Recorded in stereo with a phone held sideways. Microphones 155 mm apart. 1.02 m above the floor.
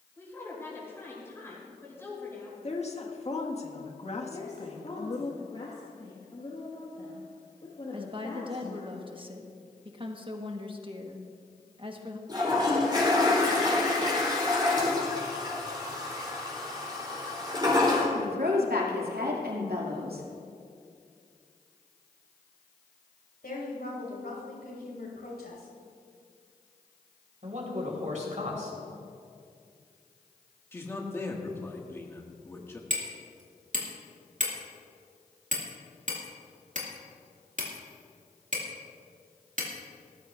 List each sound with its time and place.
0.2 s a woman speaking: 15° left (ahead or behind), 4 m
2.6 s a woman speaking: 45° left (ahead or behind), 1.6 m
4.3 s a woman speaking: 40° left (ahead or behind), 1.7 m
7.9 s a woman speaking: 35° right (ahead or behind), 1.3 m
12.3 s a toilet flushing: 30° right (ahead or behind), 3.5 m
18.1 s a woman speaking: 75° right (ahead or behind), 2.5 m
23.4 s a woman speaking: 85° left, 5.5 m
27.4 s a man speaking: 55° right (ahead or behind), 4 m
30.7 s a man speaking: 15° left (ahead or behind), 1.8 m
32.9 s hammering: 55° right (ahead or behind), 2.5 m